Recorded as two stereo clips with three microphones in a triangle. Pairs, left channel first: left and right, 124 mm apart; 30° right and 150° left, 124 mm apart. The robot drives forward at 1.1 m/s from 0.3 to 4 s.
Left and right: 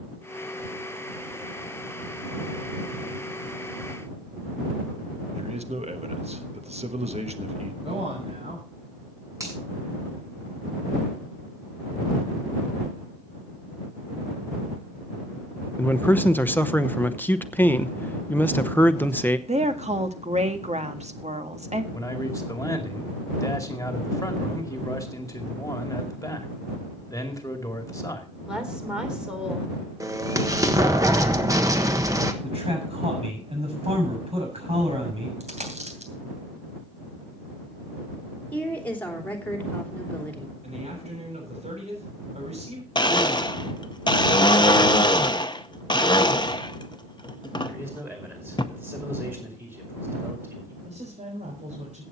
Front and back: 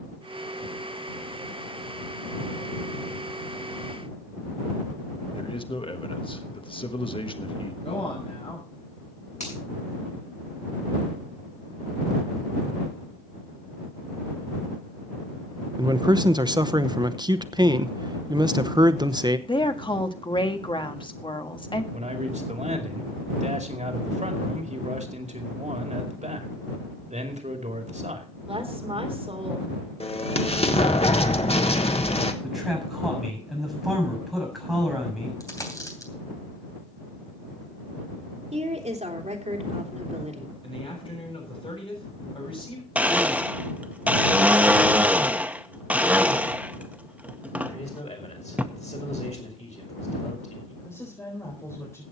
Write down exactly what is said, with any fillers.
There is no evidence that the civilization of Eden... Go on now. And when persons are suffering from acute pain, you must have heard them say, "They are called gray ground squirrels." And when I reached the landing, dashing out of the front room, he rushed into the one at the back, then through a door at the side. Bless my soul. The trap caught me, and the farmer put a collar on me. Here is our record of nobility. In the afternoon of the thirtieth, I received... There is no evidence that the civilization of Egypt was developed in... Missus Van Raffles, what you...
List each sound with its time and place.
5.3 s a man speaking: 70° right, 1.3 m
7.8 s a man speaking: 55° right, 7.5 m
9.4 s a finger snap: 30° right, 7 m
15.8 s a man speaking: 150° left, 0.8 m
19.5 s a woman speaking: 75° right, 1.6 m
21.9 s a man speaking: 150° left, 2.5 m
28.5 s a woman speaking: 175° right, 3 m
30.0 s an explosion: 35° right, 1.3 m
32.4 s a man speaking: 120° right, 7 m
35.4 s a dropped coin: 90° right, 3 m
38.5 s a woman speaking: 165° left, 3 m
40.6 s a man speaking: 70° right, 7.5 m
43.0 s a blender: 80° left, 0.8 m
47.6 s a man speaking: 20° right, 5.5 m
50.8 s a woman speaking: 95° right, 5 m